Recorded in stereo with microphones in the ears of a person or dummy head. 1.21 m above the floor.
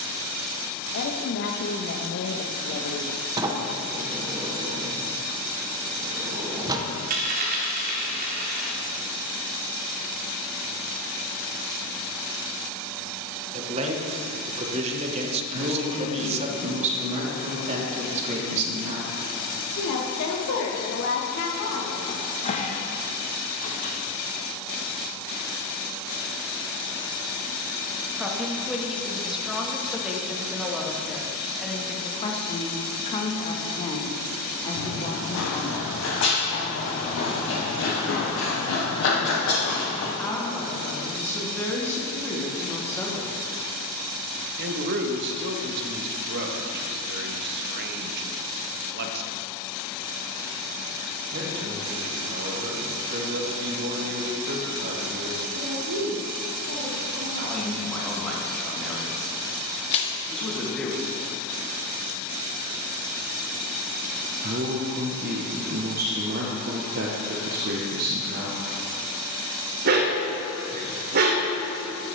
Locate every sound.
0.9 s a woman speaking: 60° left (ahead or behind), 0.8 m
3.4 s a sliding door: 20° right (ahead or behind), 0.8 m
7.1 s a dropped coin: 35° right (ahead or behind), 0.9 m
13.5 s a man speaking: 30° right (ahead or behind), 1.1 m
15.5 s a man speaking: 35° right (ahead or behind), 3 m
19.8 s a woman speaking: 70° left (ahead or behind), 1.9 m
22.1 s a cupboard door: 35° left (ahead or behind), 1.2 m
28.2 s a woman speaking: centre (ahead or behind), 1.4 m
32.0 s a woman speaking: 30° left (ahead or behind), 1.4 m
34.8 s running footsteps: 65° left (ahead or behind), 3 m
40.2 s a woman speaking: 10° left (ahead or behind), 2.5 m
44.6 s a man speaking: 55° right (ahead or behind), 1.1 m
51.3 s a man speaking: 50° right (ahead or behind), 2.5 m
55.5 s a woman speaking: 75° right (ahead or behind), 2.5 m
57.5 s a man speaking: centre (ahead or behind), 2.5 m
59.9 s crushing: 35° left (ahead or behind), 1.4 m
64.4 s a man speaking: 45° right (ahead or behind), 0.9 m
69.8 s a dog barking: 50° right (ahead or behind), 1.6 m